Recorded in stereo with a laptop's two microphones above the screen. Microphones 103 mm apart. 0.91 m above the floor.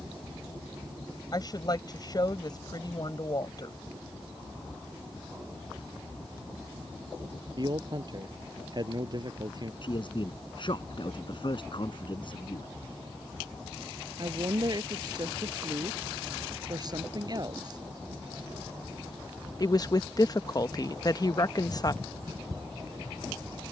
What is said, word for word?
I should like to show this pretty one to Walter. The old hunter had no difficulty. She has been shocked out of the first confidence of youth. I wonder if it's just a fluke or something else. It was with difficulty that he reconciled.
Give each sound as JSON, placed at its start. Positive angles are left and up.
{"t": 1.3, "sound": "a woman speaking", "side_deg": 40}
{"t": 7.6, "sound": "a man speaking", "side_deg": -45}
{"t": 9.8, "sound": "a man speaking", "side_deg": 50}
{"t": 14.2, "sound": "a woman speaking", "side_deg": -40}
{"t": 19.6, "sound": "a woman speaking", "side_deg": 40}